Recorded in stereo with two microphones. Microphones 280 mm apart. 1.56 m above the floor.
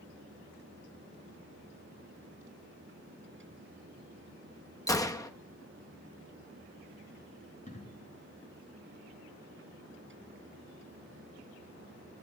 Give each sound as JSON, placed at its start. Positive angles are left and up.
{"t": 4.9, "sound": "a gunshot", "side_deg": 10, "distance_m": 0.9}
{"t": 7.7, "sound": "an explosion", "side_deg": 25, "distance_m": 7.0}